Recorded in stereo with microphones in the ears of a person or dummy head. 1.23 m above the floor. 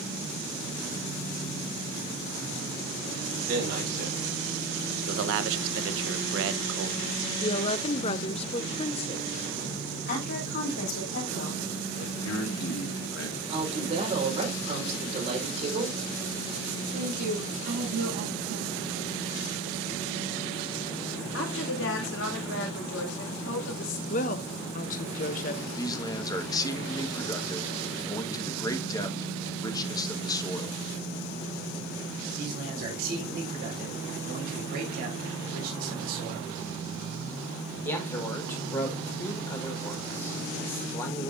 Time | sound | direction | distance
3.5 | a man speaking | 50° right (ahead or behind) | 6.5 m
5.1 | a man speaking | 70° right (ahead or behind) | 0.9 m
7.4 | a woman speaking | 30° left (ahead or behind) | 0.6 m
10.1 | a woman speaking | 65° left (ahead or behind) | 3 m
12.0 | a man speaking | 70° left (ahead or behind) | 2 m
13.5 | a woman speaking | 35° right (ahead or behind) | 4 m
16.9 | a woman speaking | 55° right (ahead or behind) | 6.5 m
21.3 | a woman speaking | 70° left (ahead or behind) | 2.5 m
24.1 | a woman speaking | 40° left (ahead or behind) | 0.6 m
25.7 | a man speaking | 20° left (ahead or behind) | 1.3 m
32.4 | a man speaking | 55° right (ahead or behind) | 4.5 m
37.9 | a man speaking | 25° left (ahead or behind) | 1.4 m